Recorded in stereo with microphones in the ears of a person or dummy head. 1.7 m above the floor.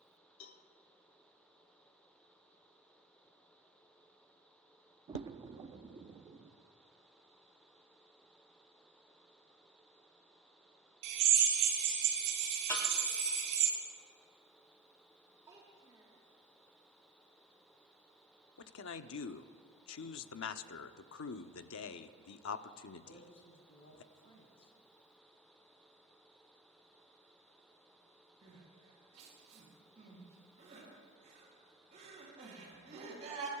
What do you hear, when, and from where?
0.4 s a cowbell: 55° left (ahead or behind), 0.9 m
5.1 s a splash: 30° right (ahead or behind), 0.5 m
11.0 s a drill: 55° right (ahead or behind), 3 m
12.7 s a snare drum: 15° left (ahead or behind), 3.5 m
15.5 s a child speaking: 15° right (ahead or behind), 1.0 m
18.6 s a man speaking: 75° left (ahead or behind), 0.7 m
23.0 s a man speaking: 85° left, 3.5 m
28.4 s crying: 35° right (ahead or behind), 3.5 m